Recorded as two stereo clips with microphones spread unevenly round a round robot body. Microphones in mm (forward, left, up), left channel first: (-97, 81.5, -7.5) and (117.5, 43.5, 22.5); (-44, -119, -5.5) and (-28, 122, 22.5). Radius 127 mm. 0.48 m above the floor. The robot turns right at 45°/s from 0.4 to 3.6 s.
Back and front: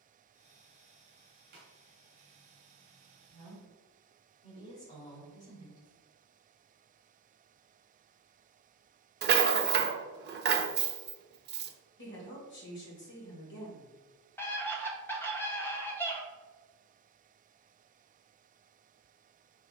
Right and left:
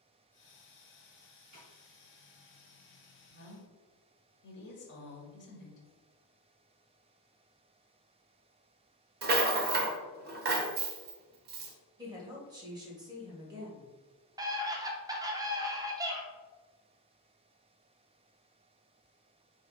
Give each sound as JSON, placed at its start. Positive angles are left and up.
{"t": 1.5, "sound": "a snare drum", "azimuth_deg": 30, "distance_m": 1.8}
{"t": 3.3, "sound": "a woman speaking", "azimuth_deg": -135, "distance_m": 1.5}
{"t": 9.2, "sound": "a rattle", "azimuth_deg": 30, "distance_m": 0.7}
{"t": 12.0, "sound": "a woman speaking", "azimuth_deg": 160, "distance_m": 2.0}
{"t": 14.4, "sound": "a scream", "azimuth_deg": 150, "distance_m": 0.7}